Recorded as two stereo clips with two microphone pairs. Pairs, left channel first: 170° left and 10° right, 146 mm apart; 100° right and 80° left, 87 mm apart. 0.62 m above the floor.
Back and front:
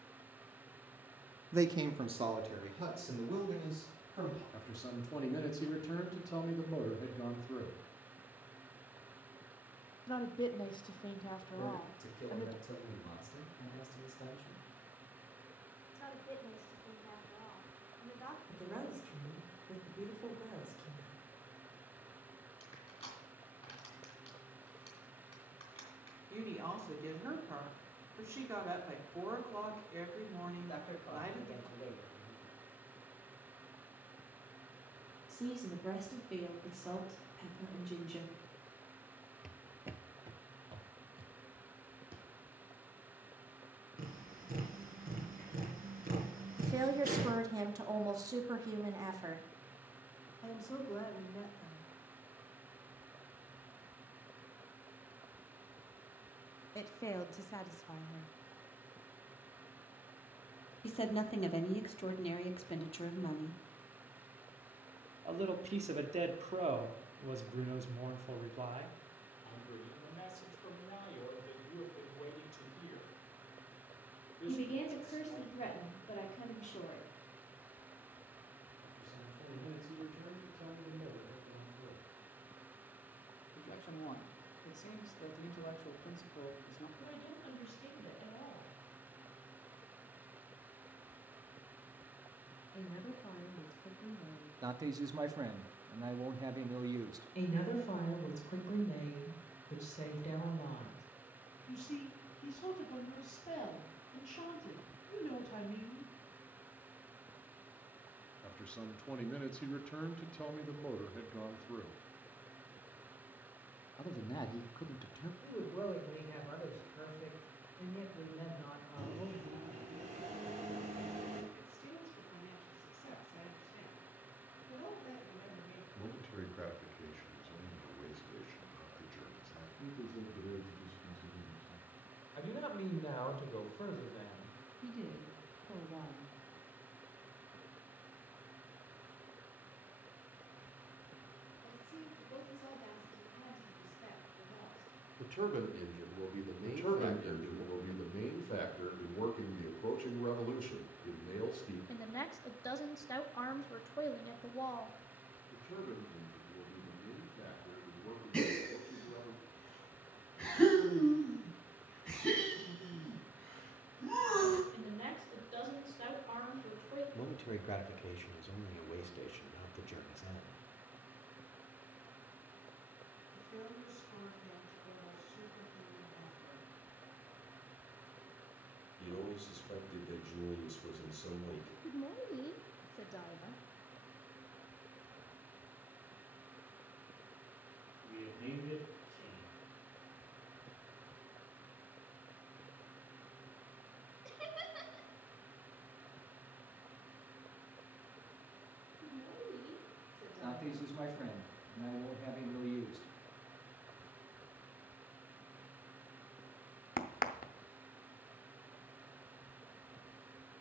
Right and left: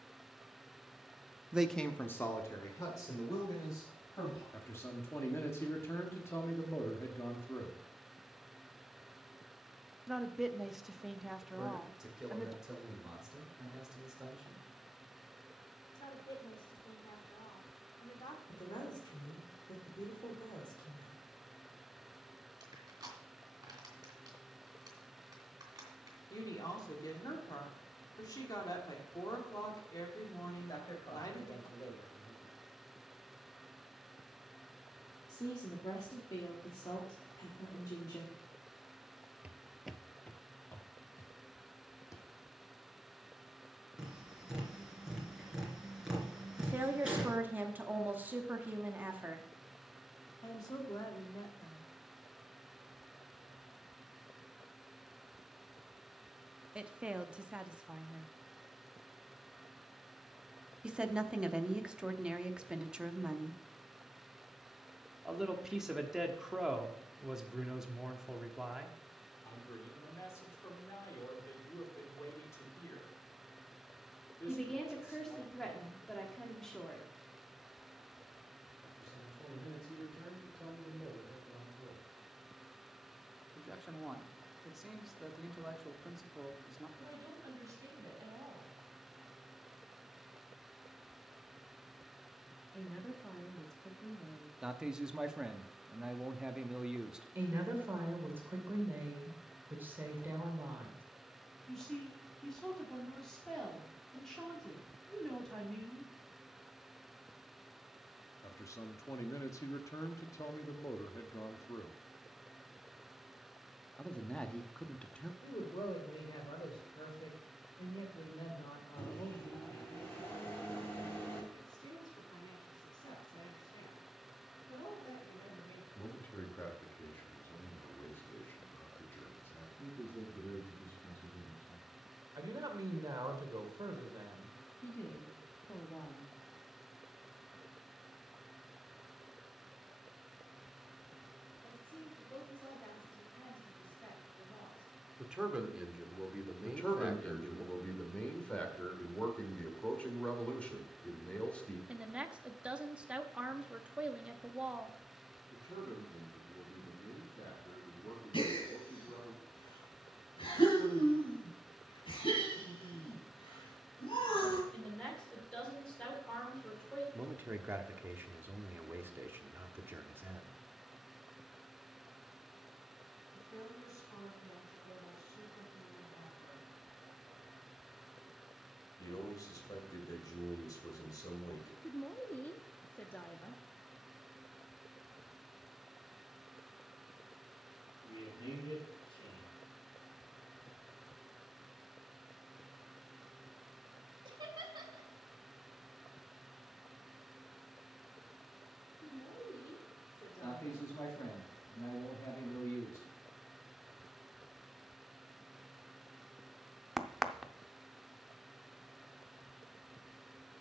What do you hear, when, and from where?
1.5 s a man speaking: 25° left, 0.6 m; by 4.4 s 55° right, 3 m
4.5 s a man speaking: 140° right, 1.1 m
10.1 s a woman speaking: 160° left, 0.6 m
11.6 s a man speaking: 160° left, 2 m
15.9 s a woman speaking: 120° right, 1.7 m
18.5 s a woman speaking: 90° right, 2 m
22.6 s crushing: 125° left, 2.5 m
26.3 s a woman speaking: 75° right, 1.8 m
30.7 s a man speaking: 140° right, 3 m
35.3 s a woman speaking: 95° right, 1.4 m
39.4 s footsteps: 55° left, 0.6 m; by 42.4 s 55° right, 1.5 m
44.0 s tapping: 5° right, 2.5 m
46.6 s a woman speaking: 30° left, 1.0 m
50.4 s a woman speaking: 125° right, 1.3 m
56.8 s a woman speaking: 125° left, 0.5 m
60.8 s a woman speaking: 150° left, 0.7 m
65.2 s a man speaking: 5° right, 1.2 m
69.4 s a man speaking: 150° right, 2 m
74.5 s a woman speaking: 175° left, 1.1 m
78.8 s a man speaking: 5° right, 2.5 m
83.5 s a man speaking: 165° left, 0.9 m
87.0 s a woman speaking: 130° left, 4 m
92.7 s a woman speaking: straight behind, 0.9 m
94.6 s a man speaking: 5° left, 0.7 m
97.3 s a woman speaking: 140° left, 2.5 m
101.7 s a woman speaking: 175° left, 1.6 m
108.4 s a man speaking: 105° right, 0.7 m
114.0 s a man speaking: 170° right, 0.7 m
115.4 s a man speaking: 115° right, 2 m
119.0 s a microwave: 40° right, 2.5 m
121.5 s a woman speaking: 145° right, 4.5 m
126.0 s a man speaking: 100° right, 1.1 m
129.8 s a man speaking: 165° right, 4 m
132.3 s a man speaking: 120° left, 1.7 m
134.8 s a woman speaking: 80° right, 1.1 m
141.6 s a woman speaking: 175° right, 3.5 m
145.2 s a man speaking: straight ahead, 1.3 m
146.6 s a man speaking: 175° right, 1.7 m
151.9 s a woman speaking: 130° left, 0.6 m
155.5 s a man speaking: 150° right, 5 m
158.3 s a gasp: 105° right, 2.5 m
164.7 s a woman speaking: 25° right, 1.9 m
167.1 s a man speaking: 135° left, 1.0 m
173.3 s a woman speaking: 150° right, 5.5 m
179.0 s a man speaking: 145° right, 2 m
181.8 s a woman speaking: 150° right, 0.5 m
188.0 s a man speaking: 80° right, 4.5 m
194.2 s laughter: 75° left, 1.7 m
199.0 s a woman speaking: 55° right, 1.7 m
200.4 s a man speaking: 95° right, 1.4 m
207.0 s a crack: 165° left, 0.5 m